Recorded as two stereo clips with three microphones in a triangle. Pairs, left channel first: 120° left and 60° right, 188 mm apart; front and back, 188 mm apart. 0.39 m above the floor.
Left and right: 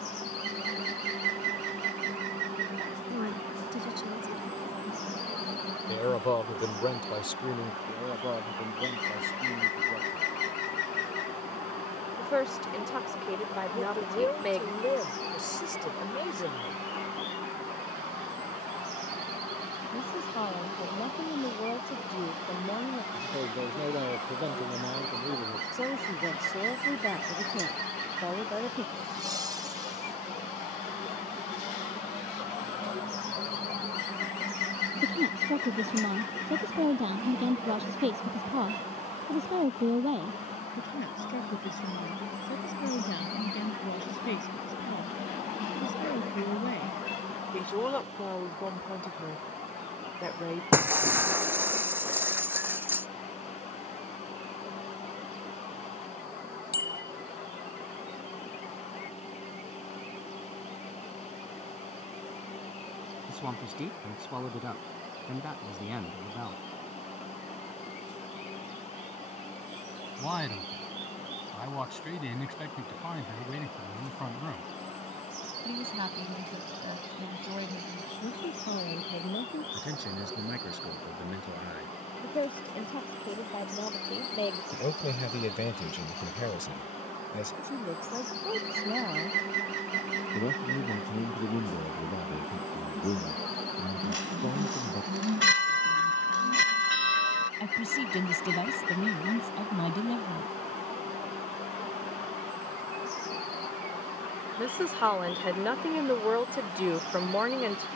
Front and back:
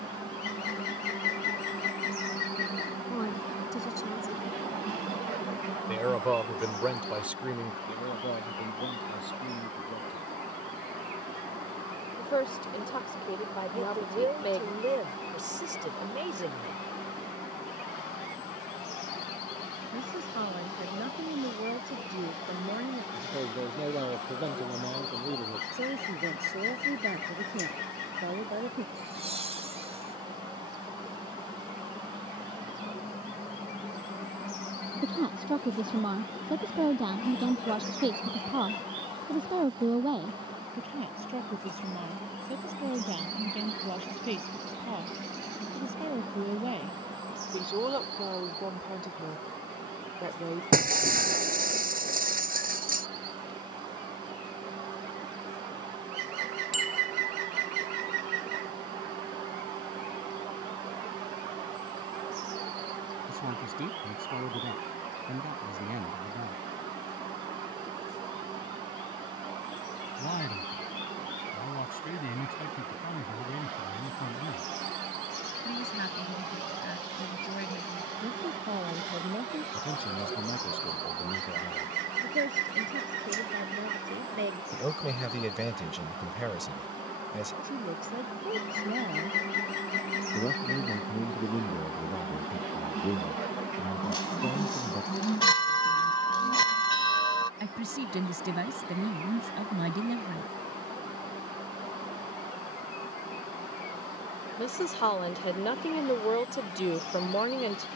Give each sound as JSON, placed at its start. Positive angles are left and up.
{"t": 3.1, "sound": "a woman speaking", "azimuth_deg": -70}
{"t": 5.9, "sound": "a man speaking", "azimuth_deg": 110}
{"t": 7.9, "sound": "a man speaking", "azimuth_deg": 15}
{"t": 12.2, "sound": "a woman speaking", "azimuth_deg": 25}
{"t": 13.7, "sound": "a woman speaking", "azimuth_deg": 175}
{"t": 19.9, "sound": "a woman speaking", "azimuth_deg": 180}
{"t": 23.1, "sound": "a man speaking", "azimuth_deg": -120}
{"t": 25.7, "sound": "a woman speaking", "azimuth_deg": -150}
{"t": 28.9, "sound": "laughter", "azimuth_deg": -125}
{"t": 35.0, "sound": "a woman speaking", "azimuth_deg": -115}
{"t": 40.8, "sound": "a woman speaking", "azimuth_deg": 120}
{"t": 47.5, "sound": "a woman speaking", "azimuth_deg": -170}
{"t": 50.7, "sound": "breaking glass", "azimuth_deg": -140}
{"t": 56.7, "sound": "a bicycle bell", "azimuth_deg": 90}
{"t": 63.3, "sound": "a man speaking", "azimuth_deg": -145}
{"t": 70.2, "sound": "a man speaking", "azimuth_deg": 35}
{"t": 75.7, "sound": "a woman speaking", "azimuth_deg": 0}
{"t": 78.2, "sound": "a woman speaking", "azimuth_deg": 135}
{"t": 79.7, "sound": "a man speaking", "azimuth_deg": -60}
{"t": 82.2, "sound": "a woman speaking", "azimuth_deg": 180}
{"t": 84.7, "sound": "a man speaking", "azimuth_deg": 90}
{"t": 87.6, "sound": "a woman speaking", "azimuth_deg": -135}
{"t": 90.3, "sound": "a man speaking", "azimuth_deg": 75}
{"t": 94.0, "sound": "a chime", "azimuth_deg": -65}
{"t": 97.6, "sound": "a woman speaking", "azimuth_deg": 175}
{"t": 104.6, "sound": "a woman speaking", "azimuth_deg": 15}